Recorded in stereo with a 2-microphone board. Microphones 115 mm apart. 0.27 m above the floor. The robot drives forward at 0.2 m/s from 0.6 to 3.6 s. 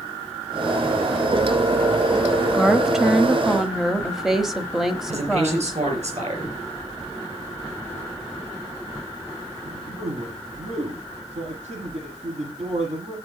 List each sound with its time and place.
2.5 s a woman speaking: 5° right (ahead or behind), 1.1 m
5.1 s a man speaking: 70° right (ahead or behind), 5 m
9.6 s a man speaking: 65° right (ahead or behind), 7 m